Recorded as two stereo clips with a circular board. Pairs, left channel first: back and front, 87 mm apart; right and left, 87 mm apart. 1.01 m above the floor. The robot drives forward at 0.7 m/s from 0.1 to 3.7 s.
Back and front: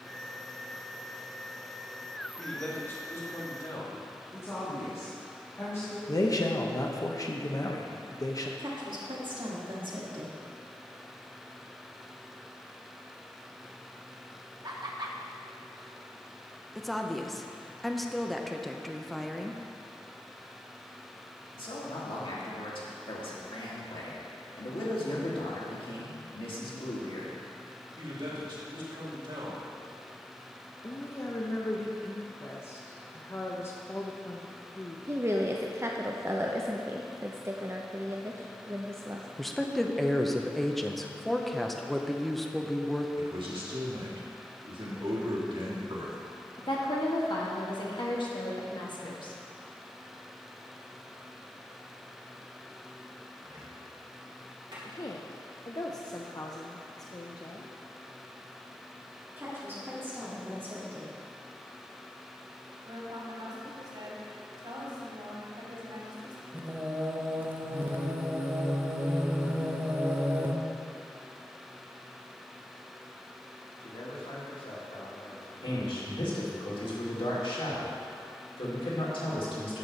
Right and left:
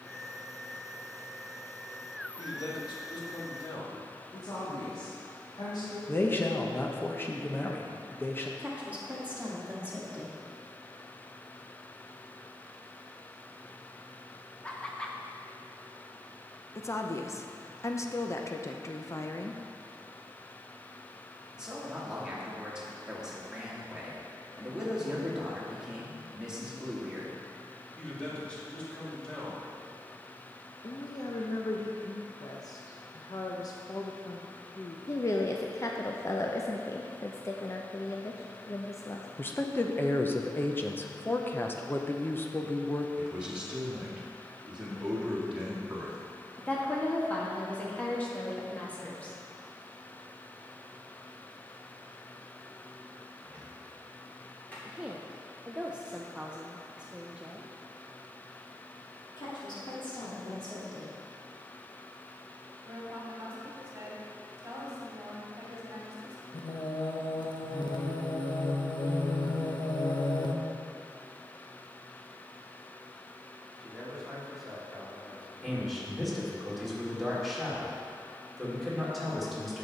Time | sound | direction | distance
2.4 | a man speaking | 105° right | 1.4 m
4.3 | a woman speaking | 125° right | 2 m
6.1 | a man speaking | 150° right | 0.9 m
8.6 | a woman speaking | 20° left | 1.9 m
14.6 | laughter | 15° right | 0.7 m
16.8 | a woman speaking | 95° right | 0.6 m
21.5 | a man speaking | 170° left | 2 m
28.0 | a man speaking | 15° right | 2.5 m
30.8 | a woman speaking | 125° right | 0.7 m
35.1 | a woman speaking | 50° right | 0.6 m
39.4 | a woman speaking | 95° right | 0.6 m
43.2 | a man speaking | 15° left | 1.9 m
46.6 | a woman speaking | 160° right | 1.7 m
53.4 | a cupboard door | 20° right | 3 m
54.9 | a woman speaking | 160° left | 0.6 m
59.4 | a woman speaking | 65° right | 3 m
62.8 | a woman speaking | 25° left | 2 m
66.5 | singing | 65° right | 0.7 m
73.8 | a man speaking | 175° left | 2.5 m
75.6 | a man speaking | straight behind | 2.5 m